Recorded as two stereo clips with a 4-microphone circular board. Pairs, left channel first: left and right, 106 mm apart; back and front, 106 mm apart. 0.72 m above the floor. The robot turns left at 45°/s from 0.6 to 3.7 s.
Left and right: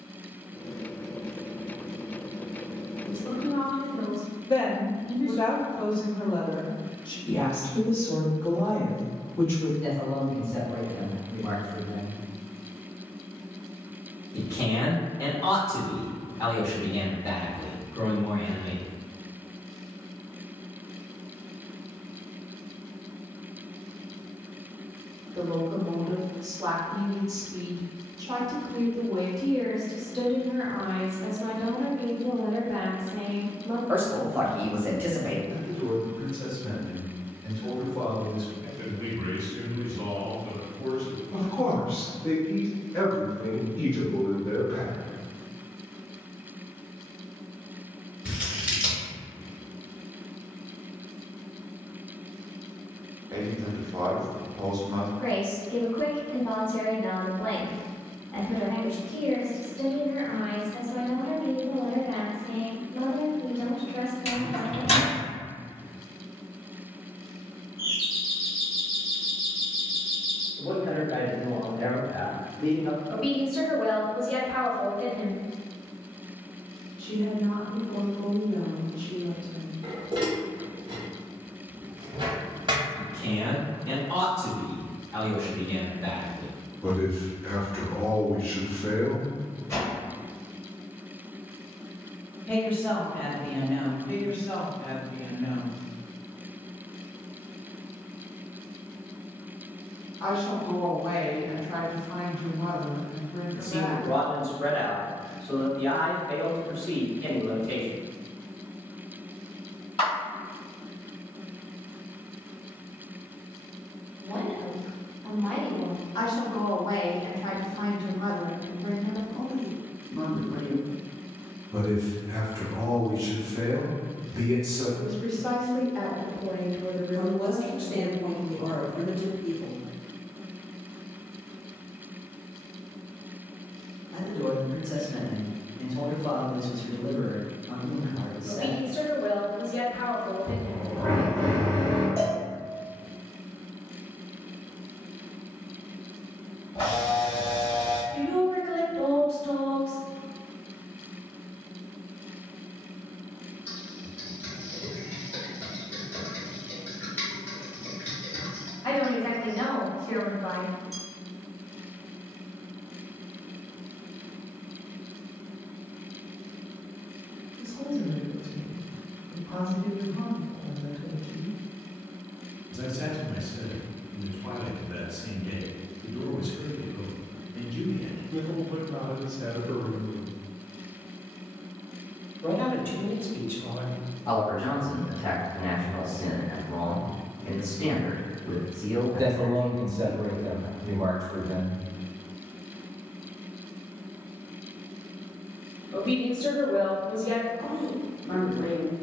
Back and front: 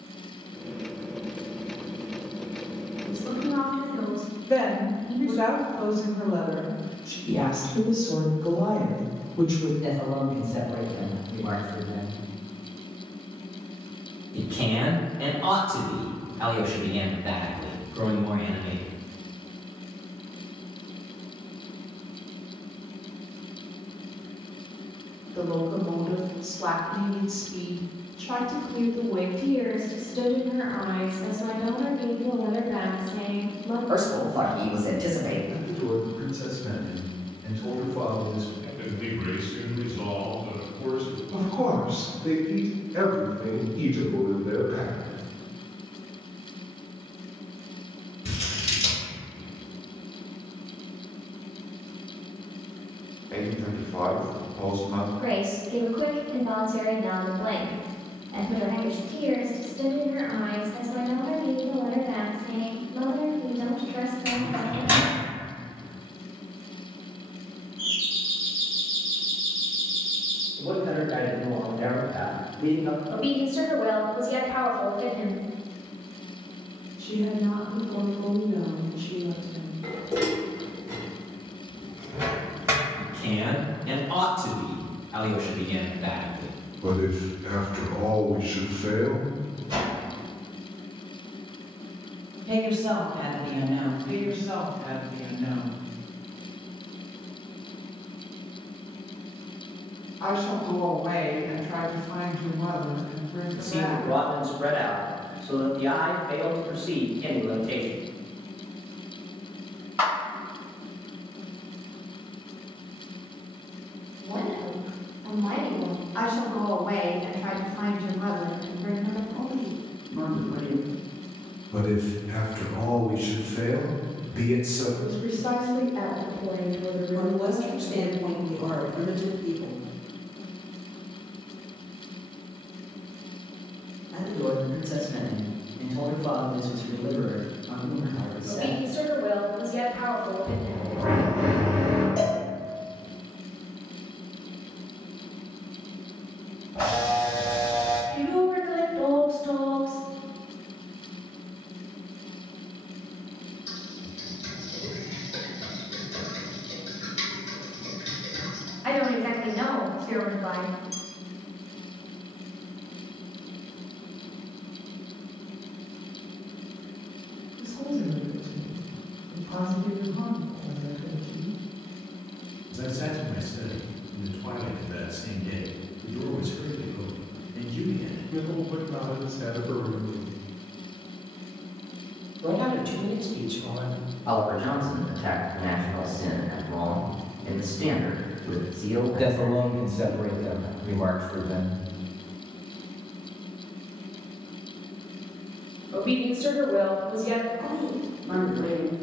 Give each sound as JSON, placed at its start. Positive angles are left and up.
{"t": 3.0, "sound": "a woman speaking", "azimuth_deg": 130, "distance_m": 1.9}
{"t": 4.5, "sound": "a woman speaking", "azimuth_deg": 125, "distance_m": 0.8}
{"t": 7.3, "sound": "a woman speaking", "azimuth_deg": 150, "distance_m": 0.9}
{"t": 9.8, "sound": "a man speaking", "azimuth_deg": 155, "distance_m": 0.9}
{"t": 14.3, "sound": "a man speaking", "azimuth_deg": 55, "distance_m": 0.8}
{"t": 25.4, "sound": "a woman speaking", "azimuth_deg": -95, "distance_m": 0.7}
{"t": 29.4, "sound": "a woman speaking", "azimuth_deg": 175, "distance_m": 1.1}
{"t": 33.9, "sound": "a man speaking", "azimuth_deg": -25, "distance_m": 0.6}
{"t": 35.5, "sound": "a man speaking", "azimuth_deg": 80, "distance_m": 1.5}
{"t": 38.6, "sound": "a man speaking", "azimuth_deg": -70, "distance_m": 1.0}
{"t": 41.3, "sound": "a man speaking", "azimuth_deg": 45, "distance_m": 0.8}
{"t": 48.2, "sound": "scissors", "azimuth_deg": -170, "distance_m": 0.6}
{"t": 53.3, "sound": "a man speaking", "azimuth_deg": -120, "distance_m": 0.5}
{"t": 55.2, "sound": "a woman speaking", "azimuth_deg": 25, "distance_m": 0.9}
{"t": 59.1, "sound": "a woman speaking", "azimuth_deg": 75, "distance_m": 1.3}
{"t": 64.2, "sound": "a microwave", "azimuth_deg": 75, "distance_m": 0.9}
{"t": 67.8, "sound": "a doorbell", "azimuth_deg": 45, "distance_m": 1.5}
{"t": 70.6, "sound": "a man speaking", "azimuth_deg": 110, "distance_m": 1.5}
{"t": 73.1, "sound": "a woman speaking", "azimuth_deg": 175, "distance_m": 1.2}
{"t": 77.0, "sound": "a woman speaking", "azimuth_deg": 130, "distance_m": 1.2}
{"t": 79.8, "sound": "dishes clattering", "azimuth_deg": -60, "distance_m": 0.6}
{"t": 83.0, "sound": "a man speaking", "azimuth_deg": 135, "distance_m": 1.4}
{"t": 86.8, "sound": "a man speaking", "azimuth_deg": 25, "distance_m": 1.2}
{"t": 89.7, "sound": "a whoosh", "azimuth_deg": 35, "distance_m": 0.8}
{"t": 92.5, "sound": "a woman speaking", "azimuth_deg": 20, "distance_m": 0.7}
{"t": 94.0, "sound": "a woman speaking", "azimuth_deg": 115, "distance_m": 0.7}
{"t": 100.2, "sound": "a woman speaking", "azimuth_deg": 100, "distance_m": 1.5}
{"t": 103.5, "sound": "a man speaking", "azimuth_deg": 80, "distance_m": 1.0}
{"t": 110.0, "sound": "a clap", "azimuth_deg": 70, "distance_m": 1.3}
{"t": 114.2, "sound": "a woman speaking", "azimuth_deg": 10, "distance_m": 0.8}
{"t": 116.2, "sound": "a woman speaking", "azimuth_deg": 110, "distance_m": 0.6}
{"t": 119.3, "sound": "a woman speaking", "azimuth_deg": 145, "distance_m": 1.3}
{"t": 121.7, "sound": "a man speaking", "azimuth_deg": -130, "distance_m": 0.9}
{"t": 125.0, "sound": "a woman speaking", "azimuth_deg": 175, "distance_m": 0.6}
{"t": 127.1, "sound": "a woman speaking", "azimuth_deg": 85, "distance_m": 1.7}
{"t": 134.1, "sound": "a man speaking", "azimuth_deg": 115, "distance_m": 0.8}
{"t": 138.5, "sound": "a woman speaking", "azimuth_deg": 125, "distance_m": 1.4}
{"t": 140.4, "sound": "a drill", "azimuth_deg": 50, "distance_m": 1.0}
{"t": 142.2, "sound": "a cowbell", "azimuth_deg": 155, "distance_m": 1.3}
{"t": 146.8, "sound": "a camera shutter", "azimuth_deg": 120, "distance_m": 1.6}
{"t": 148.1, "sound": "a woman speaking", "azimuth_deg": 105, "distance_m": 1.7}
{"t": 153.7, "sound": "typing on a keyboard", "azimuth_deg": 165, "distance_m": 1.0}
{"t": 158.8, "sound": "a woman speaking", "azimuth_deg": 85, "distance_m": 0.9}
{"t": 160.9, "sound": "a bell", "azimuth_deg": 180, "distance_m": 0.6}
{"t": 167.6, "sound": "a woman speaking", "azimuth_deg": 155, "distance_m": 1.2}
{"t": 172.7, "sound": "a man speaking", "azimuth_deg": -165, "distance_m": 0.5}
{"t": 178.3, "sound": "a man speaking", "azimuth_deg": -60, "distance_m": 0.7}
{"t": 182.4, "sound": "a man speaking", "azimuth_deg": 25, "distance_m": 0.6}
{"t": 184.2, "sound": "a man speaking", "azimuth_deg": 110, "distance_m": 1.4}
{"t": 189.2, "sound": "a man speaking", "azimuth_deg": -100, "distance_m": 0.6}
{"t": 195.9, "sound": "a woman speaking", "azimuth_deg": 115, "distance_m": 0.9}
{"t": 197.5, "sound": "a woman speaking", "azimuth_deg": 50, "distance_m": 1.3}